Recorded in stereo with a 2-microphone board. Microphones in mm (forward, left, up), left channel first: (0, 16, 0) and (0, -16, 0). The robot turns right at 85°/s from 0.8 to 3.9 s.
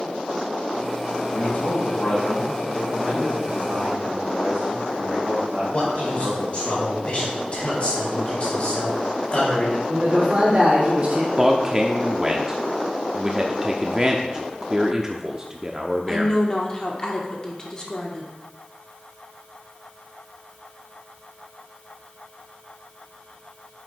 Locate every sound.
1.3 s a man speaking: 65° left, 4 m; by 6.6 s 75° right, 4 m
5.7 s a man speaking: 35° left (ahead or behind), 4.5 m
9.9 s a man speaking: 40° right (ahead or behind), 1.6 m
11.4 s a man speaking: 25° right (ahead or behind), 0.7 m
16.1 s a woman speaking: 25° left (ahead or behind), 1.5 m